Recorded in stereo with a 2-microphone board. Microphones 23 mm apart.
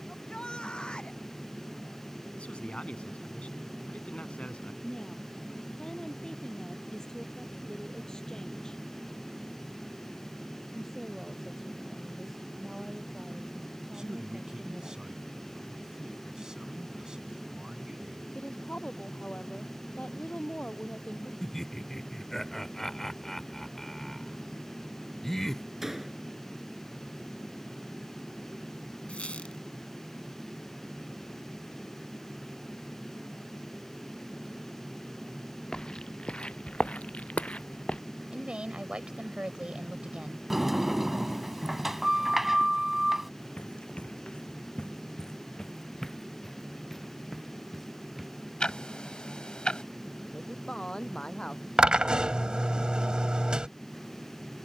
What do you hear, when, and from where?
0.1 s a shout: 45° left (ahead or behind)
2.4 s a man speaking: 60° left (ahead or behind)
4.8 s a woman speaking: 30° left (ahead or behind)
10.7 s a woman speaking: centre (ahead or behind)
13.9 s a man speaking: 30° right (ahead or behind)
18.4 s a woman speaking: 75° left (ahead or behind)
21.4 s laughter: 15° left (ahead or behind)
25.8 s a door slam: 15° right (ahead or behind)
29.1 s a squeak: 65° left (ahead or behind)
35.7 s footsteps: 35° left (ahead or behind); by 38.0 s 50° left (ahead or behind)
38.3 s a woman speaking: 50° right (ahead or behind)
40.5 s a sliding door: 10° right (ahead or behind)
43.6 s running footsteps: 75° left (ahead or behind); by 49.2 s centre (ahead or behind)
48.6 s ticking: 45° left (ahead or behind)
50.3 s a woman speaking: 40° left (ahead or behind)
51.8 s a drill: 40° right (ahead or behind)